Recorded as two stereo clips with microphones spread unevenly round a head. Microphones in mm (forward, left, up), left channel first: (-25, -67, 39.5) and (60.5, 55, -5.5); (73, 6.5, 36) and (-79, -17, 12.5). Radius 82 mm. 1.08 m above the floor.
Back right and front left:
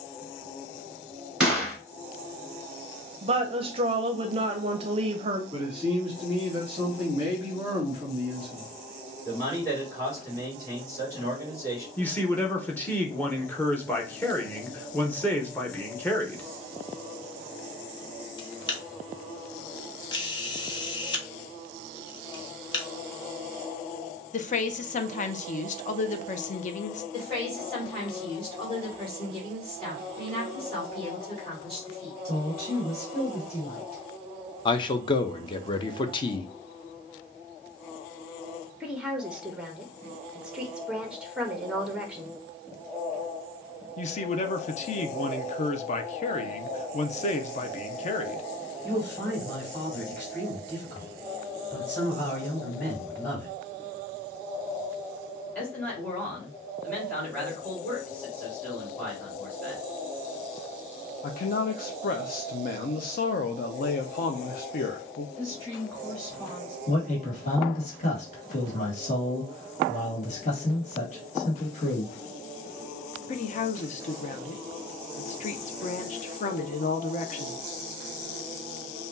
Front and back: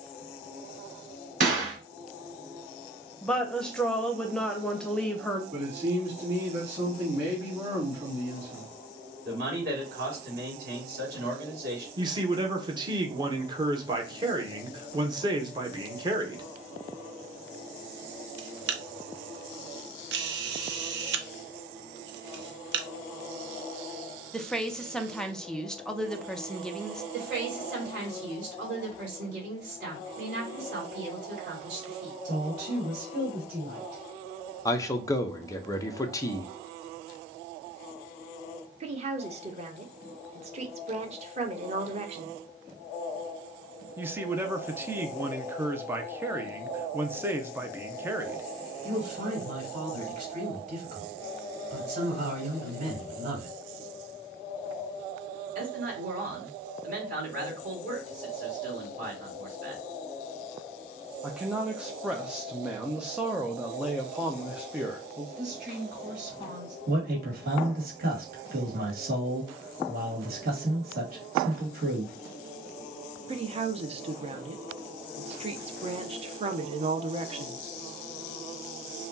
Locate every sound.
1.4 s a gunshot: 145° left, 2.5 m
3.2 s a woman speaking: 95° left, 0.6 m
5.5 s a man speaking: 130° left, 3 m
9.2 s a man speaking: 160° left, 2.5 m
12.0 s a man speaking: 145° left, 1.0 m
18.4 s a camera shutter: 170° left, 0.8 m
24.3 s a woman speaking: 80° right, 0.6 m
27.1 s a woman speaking: 150° left, 3 m
32.3 s a woman speaking: straight behind, 1.7 m
34.6 s a man speaking: 65° right, 0.7 m
38.8 s a woman speaking: 140° left, 0.9 m
44.0 s a man speaking: 135° right, 0.6 m
48.8 s a man speaking: 155° left, 3.5 m
55.5 s a man speaking: 150° left, 2 m
61.2 s a man speaking: 95° right, 0.5 m
65.4 s a woman speaking: 155° left, 3.5 m
66.9 s a man speaking: 175° right, 1.8 m
73.3 s a woman speaking: 170° right, 0.6 m